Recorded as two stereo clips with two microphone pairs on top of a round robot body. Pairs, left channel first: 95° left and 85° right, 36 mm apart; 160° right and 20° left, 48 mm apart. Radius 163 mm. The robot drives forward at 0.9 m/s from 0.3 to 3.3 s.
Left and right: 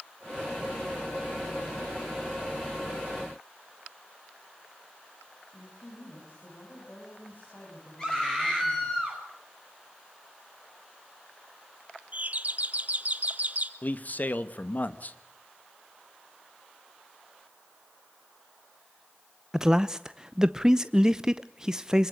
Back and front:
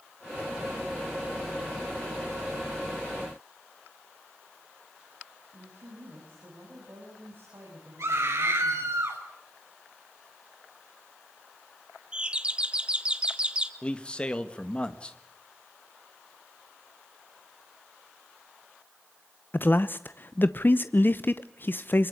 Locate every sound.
5.5 s a woman speaking: 60° left, 7.5 m
8.0 s a scream: 25° left, 6 m
12.1 s a doorbell: 45° right, 1.8 m
13.8 s a man speaking: 135° left, 1.9 m
19.5 s a man speaking: 150° right, 1.0 m